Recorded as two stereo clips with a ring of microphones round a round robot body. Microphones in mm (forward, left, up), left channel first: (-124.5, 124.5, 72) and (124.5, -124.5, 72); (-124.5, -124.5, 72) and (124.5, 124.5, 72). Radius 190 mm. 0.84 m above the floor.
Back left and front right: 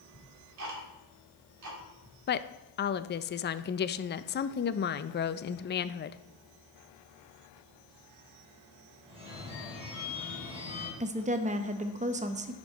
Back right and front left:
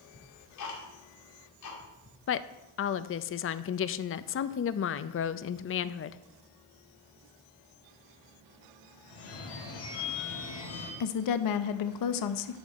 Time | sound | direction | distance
0.1 | ticking | 90° right | 2 m
2.3 | a woman speaking | 175° right | 0.5 m
9.1 | a phone ringing | 120° right | 3 m
11.0 | a woman speaking | 115° right | 0.7 m